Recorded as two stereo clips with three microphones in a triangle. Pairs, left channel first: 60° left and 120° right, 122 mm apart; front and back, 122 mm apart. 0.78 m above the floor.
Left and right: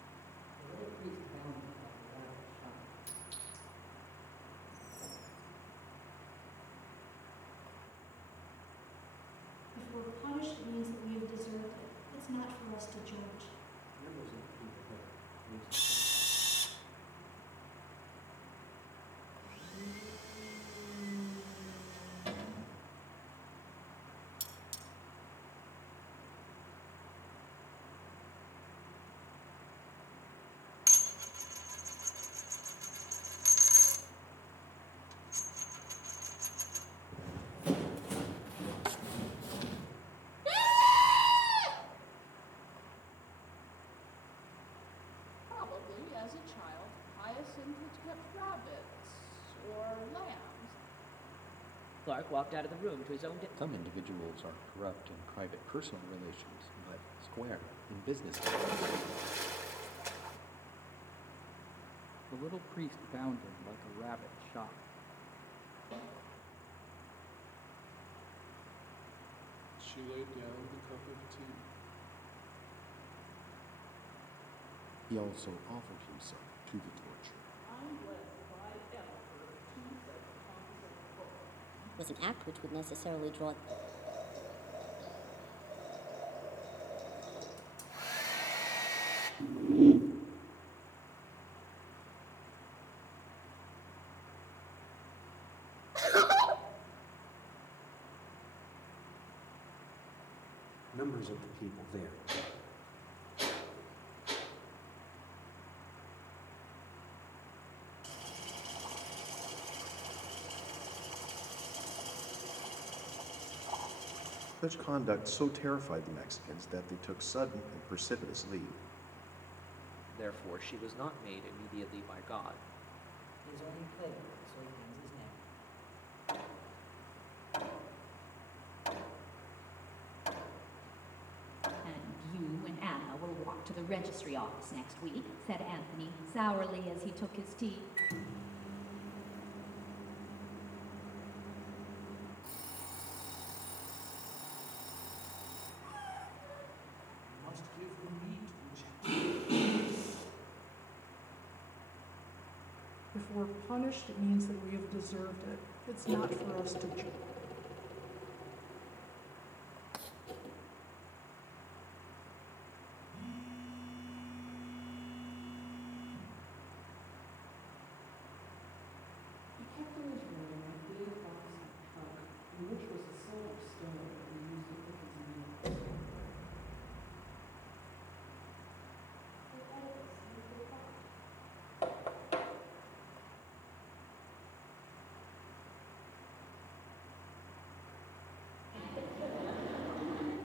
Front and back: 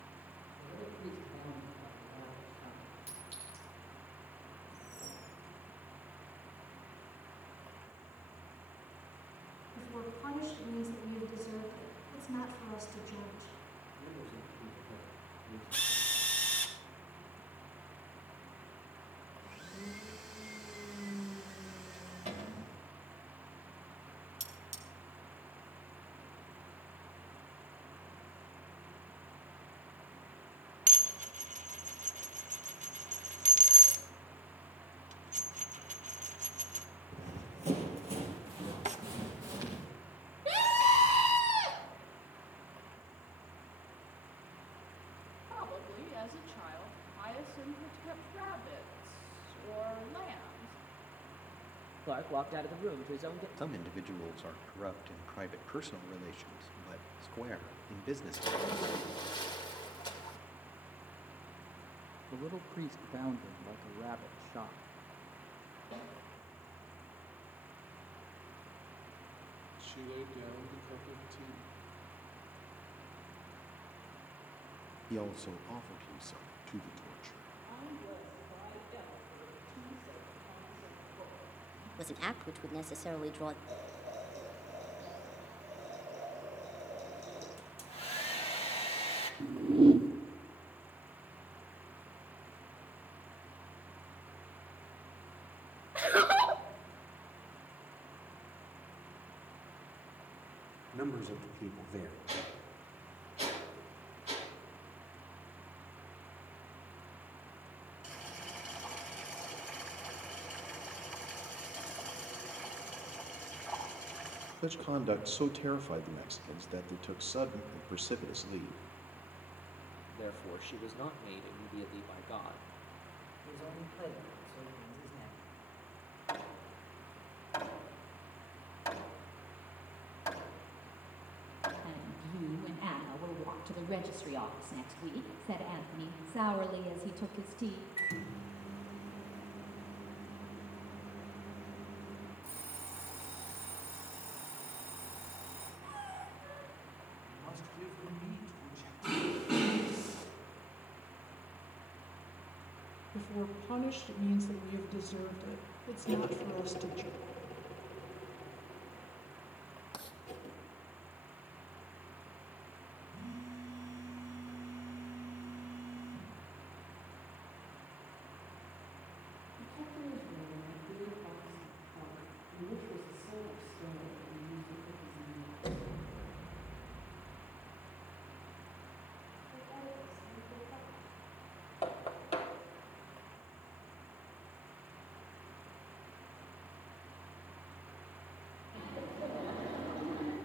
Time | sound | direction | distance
0.6 | a man speaking | 145° right | 9.5 m
3.1 | a clink | 150° right | 9.5 m
4.7 | a whoosh | 35° right | 1.9 m
9.8 | a woman speaking | 70° left | 7 m
14.0 | a man speaking | 155° right | 3.5 m
15.7 | a drill | 75° left | 1.7 m
19.4 | a blender | 95° right | 1.8 m
22.2 | a cupboard door | 155° right | 2.5 m
24.4 | cutlery clinking | 160° right | 1.8 m
30.9 | dishes clattering | 175° left | 0.8 m
37.1 | running footsteps | 175° right | 2.5 m
38.9 | a drawer | 165° right | 0.9 m
40.5 | a scream | 155° right | 3 m
45.5 | a woman speaking | 105° left | 2 m
52.1 | a man speaking | 140° left | 0.6 m
53.6 | a man speaking | 90° right | 0.7 m
58.3 | a splash | 50° right | 1.5 m
62.3 | a man speaking | 130° left | 0.6 m
65.9 | a snare drum | 150° right | 8 m
69.8 | a woman speaking | 150° right | 1.4 m
75.1 | a man speaking | 85° right | 0.6 m
77.7 | a woman speaking | 130° left | 3 m
82.0 | a woman speaking | 90° right | 0.6 m
83.7 | boiling | 165° right | 7 m
87.6 | a hair dryer | 10° left | 1.4 m
89.4 | a whoosh | 135° right | 0.6 m
96.0 | laughter | 120° right | 0.6 m
100.9 | a man speaking | 115° left | 1.5 m
102.3 | a whoosh | 150° right | 3.5 m
108.0 | boiling | 95° right | 8.5 m
114.6 | a man speaking | straight behind | 0.9 m
120.1 | a man speaking | 20° right | 1.0 m
123.5 | a man speaking | 75° left | 3 m
126.3 | hammering | 65° left | 3.5 m
131.8 | a woman speaking | 140° left | 1.3 m
138.0 | a microwave | 35° left | 1.7 m
142.4 | an alarm clock | 105° left | 4.5 m
145.8 | a squeak | 140° left | 2.5 m
147.2 | a man speaking | 105° right | 5.5 m
149.0 | throat clearing | 95° left | 6 m
153.1 | a woman speaking | 5° right | 1.5 m
156.1 | cutlery clinking | 20° left | 1.6 m
159.9 | writing | 40° right | 1.4 m
163.1 | a phone buzzing | 120° right | 9 m
169.6 | a woman speaking | 140° right | 4 m
175.6 | an explosion | 50° left | 1.9 m
179.5 | a woman speaking | 100° left | 7.5 m
181.8 | knocking | 35° left | 1.5 m
188.7 | laughter | 135° right | 4 m